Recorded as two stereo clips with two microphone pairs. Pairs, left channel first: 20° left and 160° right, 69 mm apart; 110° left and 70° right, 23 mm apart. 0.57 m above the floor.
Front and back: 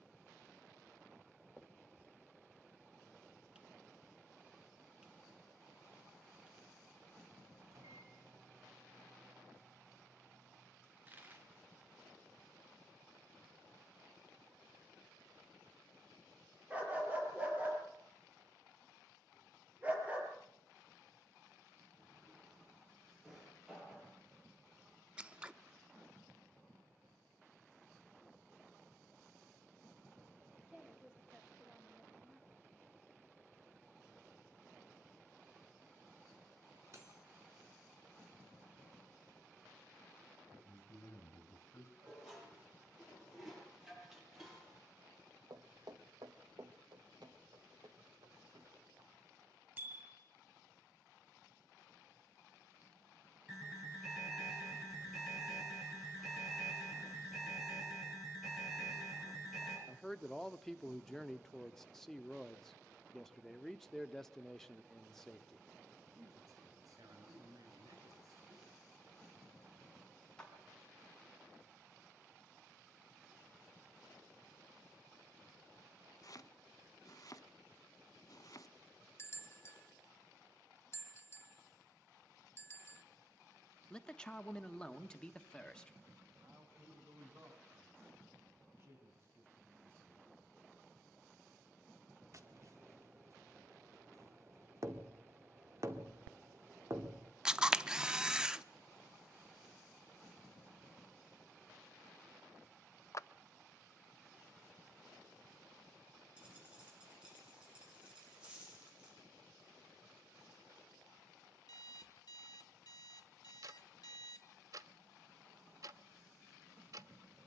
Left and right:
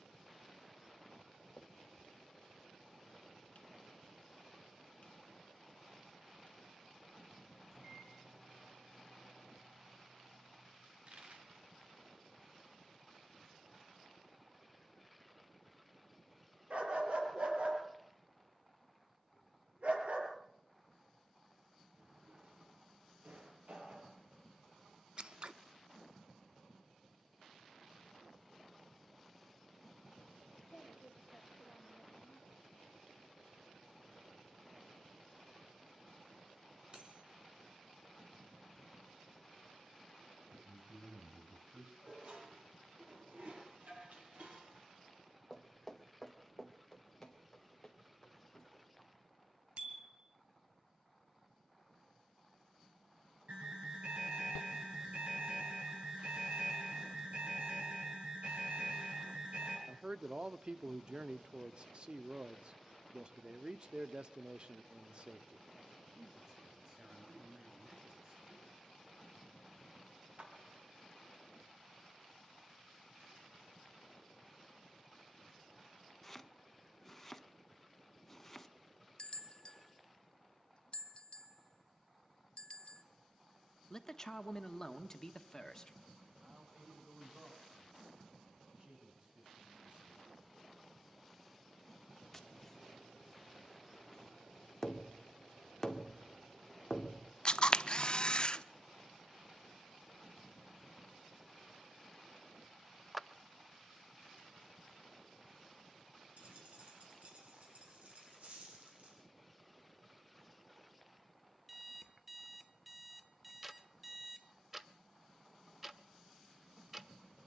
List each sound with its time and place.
1.6 s a finger snap: 125° left, 1.9 m
7.7 s a microwave: 135° right, 4.5 m
10.8 s a dropped coin: 100° right, 3.5 m
16.7 s a dog barking: 95° right, 5 m
21.9 s a drawer: 80° right, 8 m
25.2 s scissors: 95° right, 0.7 m
30.7 s a woman speaking: 120° left, 1.5 m
36.9 s cutlery clinking: 115° right, 4 m
40.5 s a man speaking: 30° right, 4.5 m
42.0 s dishes clattering: 80° right, 8.5 m
45.5 s footsteps: 170° right, 1.4 m
49.8 s a bicycle bell: 100° right, 3 m
53.5 s an alarm: 75° right, 7 m
59.9 s a man speaking: 65° right, 0.8 m
66.2 s a man speaking: 130° right, 6 m
70.4 s a clap: 60° right, 4 m
76.2 s chopping: 30° left, 0.8 m
79.2 s a bell: 65° left, 0.8 m
83.9 s a man speaking: 80° left, 1.2 m
86.4 s a man speaking: 110° right, 5.5 m
92.3 s tapping: 175° right, 1.7 m
97.5 s a camera shutter: 120° left, 0.6 m
103.1 s a clap: 20° left, 0.5 m
106.4 s a dropped coin: 90° right, 7.5 m
111.7 s an alarm clock: 20° left, 1.0 m
113.6 s ticking: 150° right, 0.7 m